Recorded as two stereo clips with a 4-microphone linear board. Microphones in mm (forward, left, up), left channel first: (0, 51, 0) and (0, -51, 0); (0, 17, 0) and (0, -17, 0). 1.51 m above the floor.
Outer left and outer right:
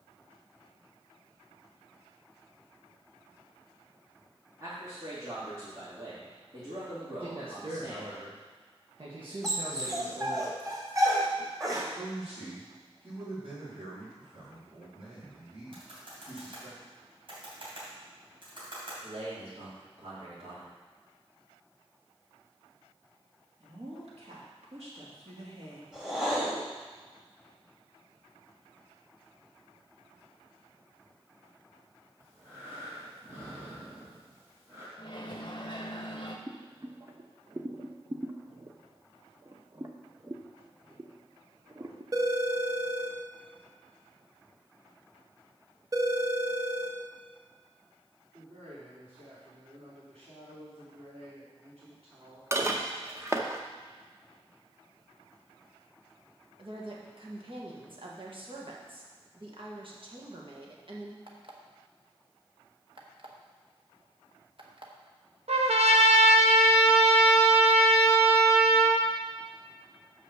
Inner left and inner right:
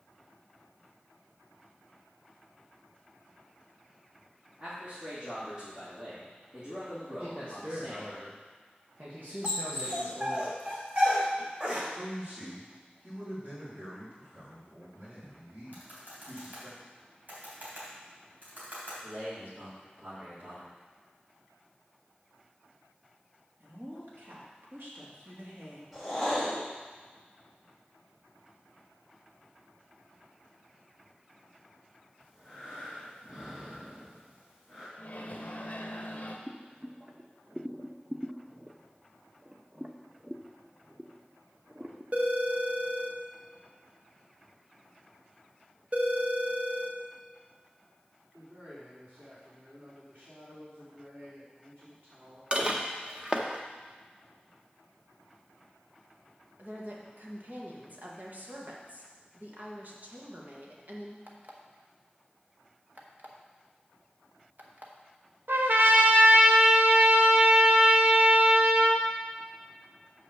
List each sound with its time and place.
4.6 s a man speaking: 30° right (ahead or behind), 3 m
7.1 s a man speaking: 60° right (ahead or behind), 1.7 m
9.4 s a dog barking: 35° right (ahead or behind), 2.5 m
11.9 s a man speaking: 70° right (ahead or behind), 4 m
15.7 s typing on a keyboard: 55° right (ahead or behind), 3.5 m
19.0 s a man speaking: 75° right (ahead or behind), 3.5 m
23.6 s a woman speaking: 85° right, 2.5 m
25.9 s a whoosh: 5° right (ahead or behind), 2 m
32.2 s breathing: 25° right (ahead or behind), 2.5 m
35.0 s a microwave: 45° left (ahead or behind), 0.9 m
36.5 s boiling: 30° right (ahead or behind), 0.6 m
42.1 s a phone ringing: 40° right (ahead or behind), 0.8 m
48.3 s a man speaking: 75° right (ahead or behind), 3.5 m
52.5 s dishes clattering: 25° right (ahead or behind), 0.8 m
56.6 s a woman speaking: 55° right (ahead or behind), 1.6 m
61.3 s an alarm clock: 55° right (ahead or behind), 1.0 m
65.5 s a trumpet: 85° right, 0.8 m